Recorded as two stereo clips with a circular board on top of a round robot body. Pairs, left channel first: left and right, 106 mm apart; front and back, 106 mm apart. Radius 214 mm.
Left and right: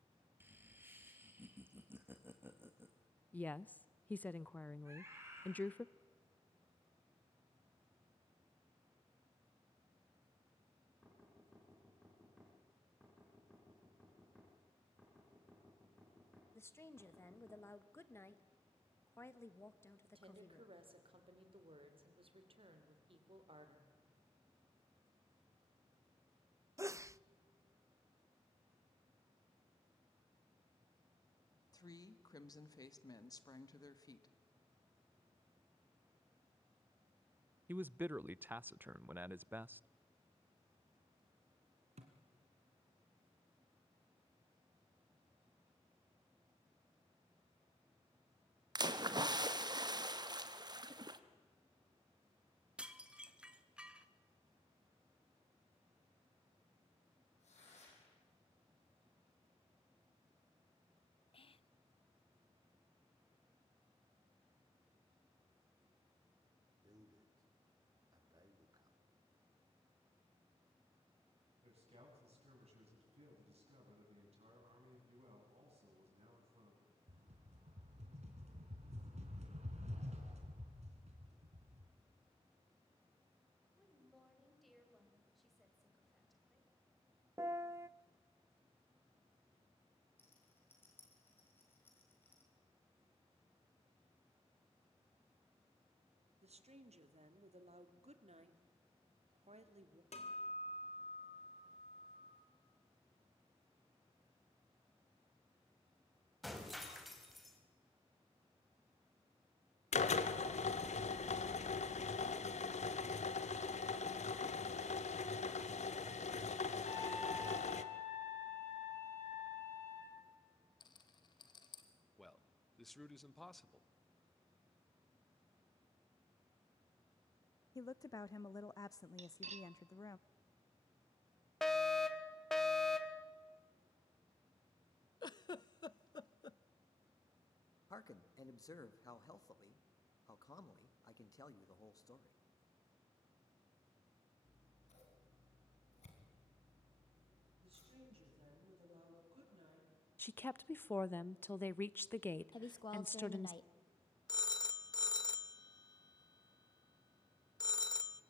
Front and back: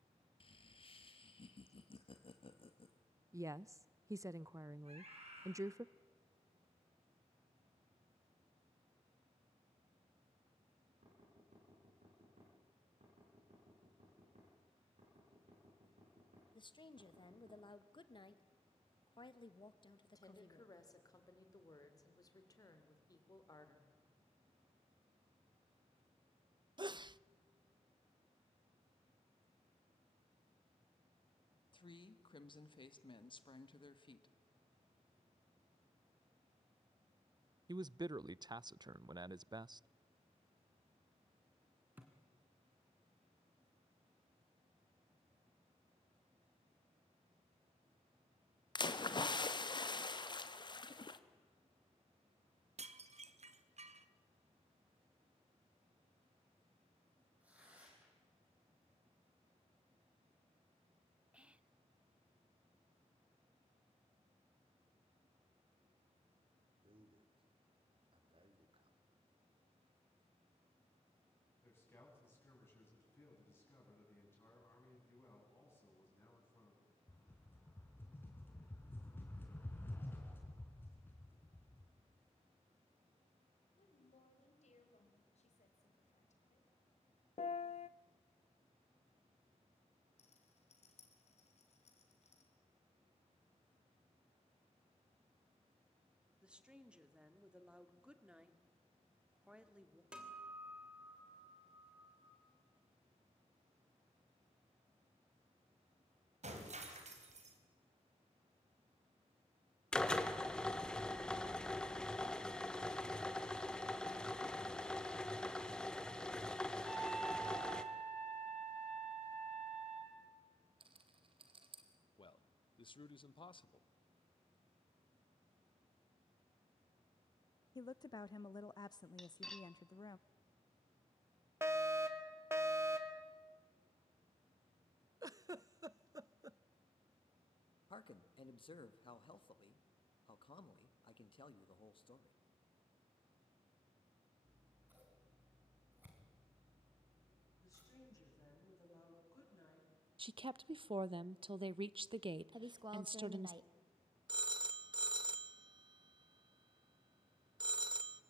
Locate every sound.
0.4 s laughter: 20° right, 1.4 m
3.3 s a woman speaking: 155° left, 0.6 m
4.8 s a scream: 155° right, 6.5 m
11.0 s knocking: 175° left, 7 m
16.6 s a woman speaking: 30° left, 1.6 m
20.0 s a woman speaking: 55° right, 3 m
26.8 s a sneeze: 145° right, 0.8 m
31.7 s a woman speaking: 40° left, 1.5 m
37.7 s a man speaking: 155° right, 0.5 m
42.0 s a thud: 105° right, 2 m
48.8 s a splash: 45° right, 1.5 m
52.8 s dishes clattering: 170° right, 1.3 m
57.4 s tearing paper: 100° left, 8 m
61.3 s whispering: 100° left, 0.7 m
66.8 s a man speaking: 145° right, 2.5 m
71.6 s a man speaking: 70° right, 8 m
77.1 s a rattle: 70° right, 3 m
83.8 s a woman speaking: straight ahead, 4 m
87.4 s a piano: 25° right, 0.6 m
90.2 s a rattle: 20° left, 4 m
96.4 s a woman speaking: 100° right, 1.9 m
100.1 s a guitar: 100° left, 3.5 m
106.4 s breaking glass: straight behind, 3.5 m
109.9 s a drill: 85° left, 1.1 m
116.8 s a trumpet: 95° left, 9 m
120.8 s a rattle: 140° left, 1.0 m
122.2 s a man speaking: 5° left, 1.0 m
127.8 s a woman speaking: 40° left, 0.6 m
129.2 s cutlery clinking: 85° right, 0.8 m
131.6 s a fire alarm: 170° left, 2 m
135.2 s a giggle: 130° left, 0.6 m
137.9 s a man speaking: 35° left, 1.2 m
144.4 s scissors: 105° left, 4 m
147.6 s a woman speaking: 60° right, 8 m
150.2 s a woman speaking: 160° left, 0.7 m
152.5 s a woman speaking: 135° left, 1.2 m
154.3 s a phone ringing: 140° left, 0.9 m